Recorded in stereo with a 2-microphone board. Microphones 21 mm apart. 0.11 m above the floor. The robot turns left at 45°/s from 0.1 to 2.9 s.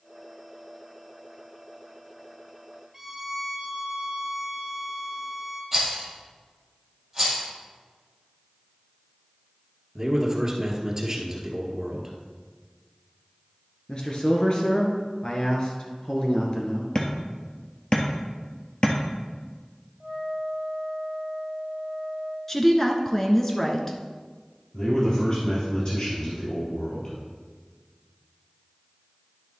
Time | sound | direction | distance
2.9 | a violin | 10° right (ahead or behind) | 2.5 m
5.7 | a rattle | 15° right (ahead or behind) | 4 m
9.9 | a man speaking | 15° right (ahead or behind) | 1.9 m
13.9 | a man speaking | 40° left (ahead or behind) | 2.0 m
16.9 | hammering | 40° left (ahead or behind) | 1.5 m
20.0 | a flute | 30° right (ahead or behind) | 1.8 m
22.5 | a woman speaking | 10° left (ahead or behind) | 1.1 m
24.7 | a man speaking | 30° left (ahead or behind) | 3 m